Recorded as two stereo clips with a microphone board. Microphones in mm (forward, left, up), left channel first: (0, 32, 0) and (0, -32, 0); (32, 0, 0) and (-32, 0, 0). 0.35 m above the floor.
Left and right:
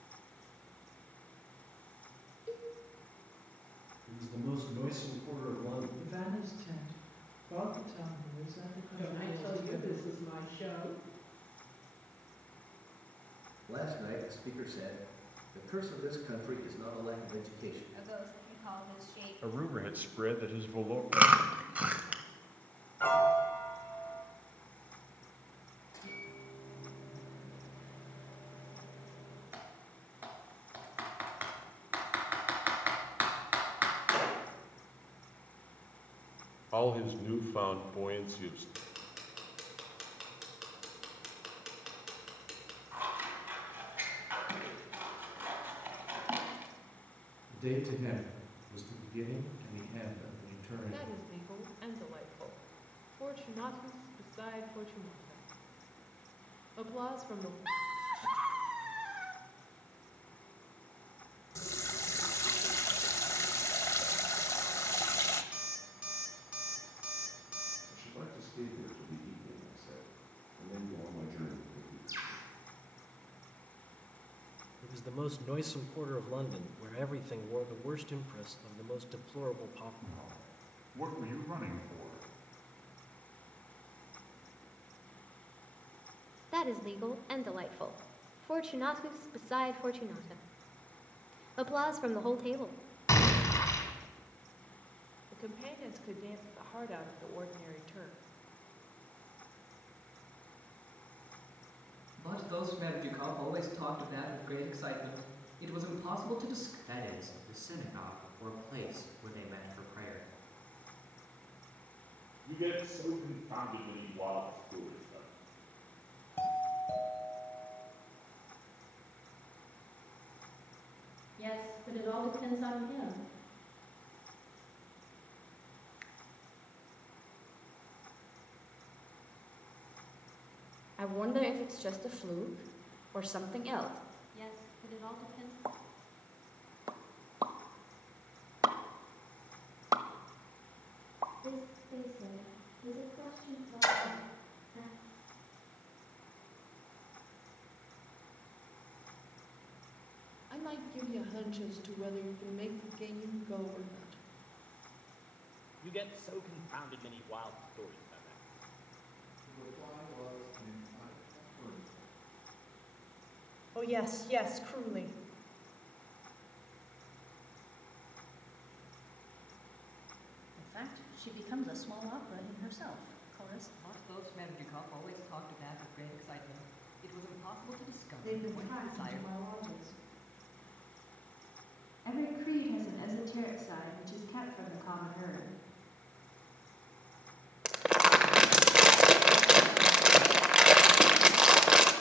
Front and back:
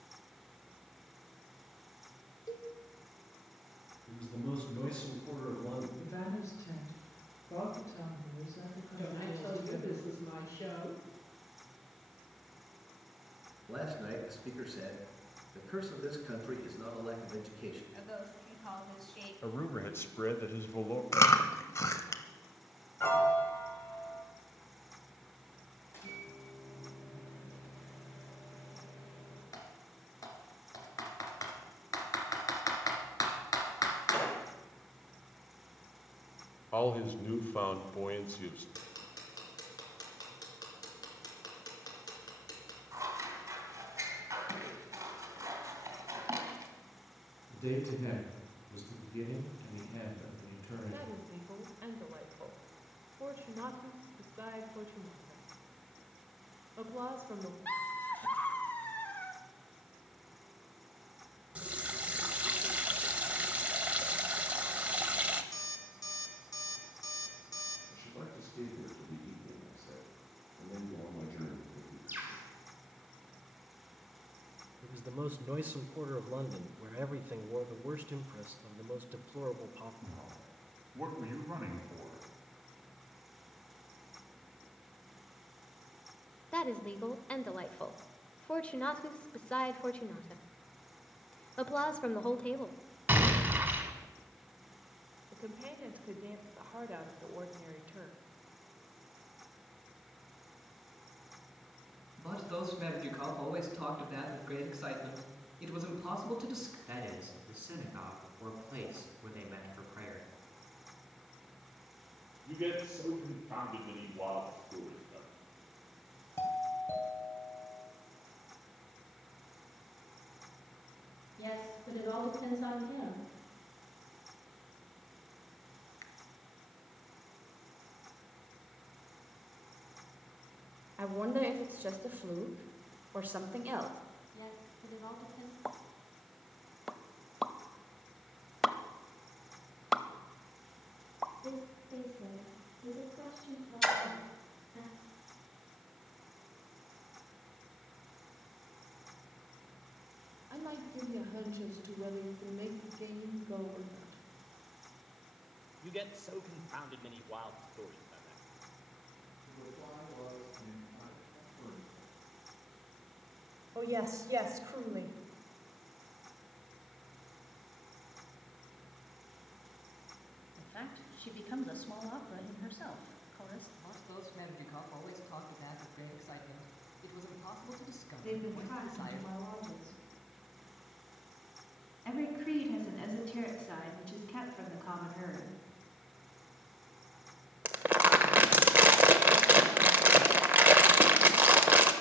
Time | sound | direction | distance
2.5 | a cowbell | 20° right | 2.5 m
4.1 | a man speaking | 70° right | 6 m
6.0 | a woman speaking | 40° right | 6 m
9.0 | a woman speaking | 35° left | 6 m
13.7 | a man speaking | 95° right | 3.5 m
17.9 | a woman speaking | 85° right | 2.5 m
19.4 | a man speaking | 35° right | 1.3 m
21.1 | chewing | 25° right | 1.0 m
23.0 | a piano | 40° left | 2 m
25.9 | a microwave | 55° left | 5 m
29.5 | typing on a keyboard | 30° right | 2 m
34.1 | a gunshot | 25° right | 1.6 m
36.7 | a man speaking | 50° left | 1.0 m
38.8 | ticking | 5° right | 3.5 m
42.9 | scissors | 140° right | 2.5 m
47.5 | a man speaking | 45° right | 4 m
50.9 | a woman speaking | 170° right | 1.5 m
57.6 | laughter | 30° right | 1.0 m
61.5 | a running tap | 115° left | 1.1 m
65.5 | an alarm clock | 15° right | 2 m
67.9 | a man speaking | 50° right | 9 m
72.1 | a bird | 120° right | 4 m
74.8 | a man speaking | 170° right | 0.9 m
80.0 | a man speaking | 110° right | 2.5 m
86.5 | a woman speaking | 30° right | 0.8 m
93.1 | an explosion | 120° left | 1.7 m
95.3 | a woman speaking | 160° right | 1.4 m
102.2 | a man speaking | 100° right | 4 m
106.9 | a man speaking | 115° right | 3.5 m
112.5 | a man speaking | 100° right | 6.5 m
116.4 | a doorbell | 40° left | 2.5 m
121.4 | a woman speaking | 20° left | 6.5 m
126.0 | a finger snap | 15° left | 1.0 m
131.0 | a woman speaking | 150° right | 1.5 m
134.3 | a woman speaking | 5° left | 2.5 m
135.7 | a pop | 85° right | 0.6 m
141.4 | a woman speaking | 85° right | 6.5 m
143.8 | a splash | 80° left | 2 m
150.5 | a woman speaking | 165° right | 1.7 m
155.8 | a man speaking | 100° left | 0.9 m
159.5 | a man speaking | 5° right | 6 m
163.8 | a woman speaking | 175° left | 1.6 m
170.6 | a woman speaking | 60° right | 1.9 m
173.8 | a man speaking | 30° left | 2.5 m
178.2 | a woman speaking | 75° right | 4 m
182.1 | a woman speaking | 75° left | 3.5 m
187.7 | crumpling | 155° right | 1.0 m